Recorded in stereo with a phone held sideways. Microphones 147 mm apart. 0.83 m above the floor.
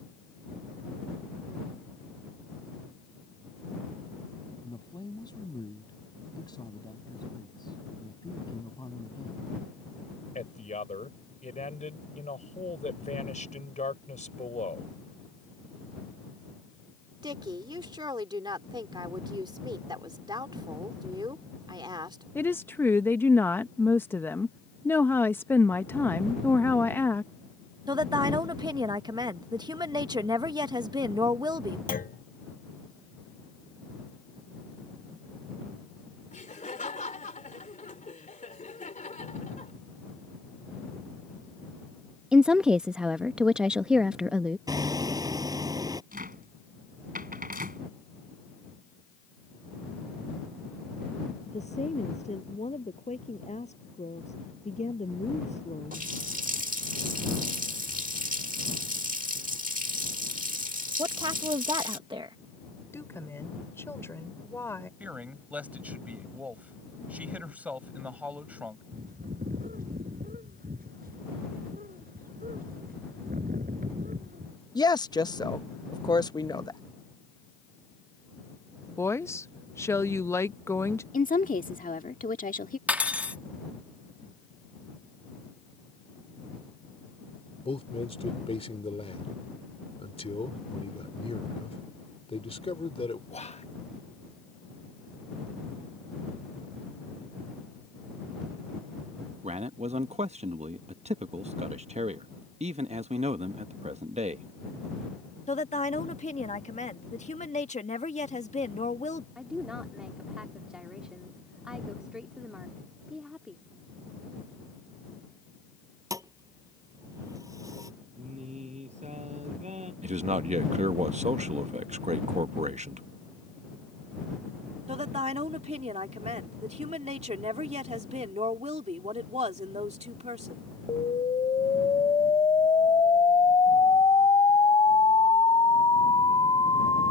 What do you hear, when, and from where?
4.6 s a man speaking: 30° left (ahead or behind)
10.3 s a man speaking: 55° left (ahead or behind)
17.2 s a woman speaking: 30° right (ahead or behind)
22.4 s a woman speaking: 15° left (ahead or behind)
27.9 s a woman speaking: 30° right (ahead or behind)
31.9 s a clunk: 75° left (ahead or behind)
36.3 s laughter: 60° left (ahead or behind)
42.3 s a woman speaking: 5° right (ahead or behind)
44.7 s hammering: 25° right (ahead or behind)
46.1 s a cupboard door: 75° right (ahead or behind)
51.5 s a woman speaking: 50° left (ahead or behind)
55.9 s a running tap: 65° right (ahead or behind)
61.0 s a woman speaking: 35° right (ahead or behind)
62.9 s a woman speaking: 20° left (ahead or behind)
65.0 s a man speaking: 10° right (ahead or behind)
68.9 s a bird: 75° right (ahead or behind)
74.8 s a woman speaking: 30° left (ahead or behind)
79.0 s a woman speaking: 15° left (ahead or behind)
81.1 s a woman speaking: 65° left (ahead or behind)
82.9 s cutlery clinking: 10° right (ahead or behind)
87.7 s a man speaking: 40° left (ahead or behind)
93.3 s whispering: 45° left (ahead or behind)
99.4 s a man speaking: 50° right (ahead or behind)
105.5 s a woman speaking: 50° left (ahead or behind)
109.3 s a woman speaking: 5° right (ahead or behind)
116.1 s a thud: 20° right (ahead or behind)
118.2 s singing: 50° right (ahead or behind)
120.0 s a man speaking: 50° right (ahead or behind)
124.9 s a woman speaking: 50° right (ahead or behind)
130.9 s an explosion: 35° left (ahead or behind)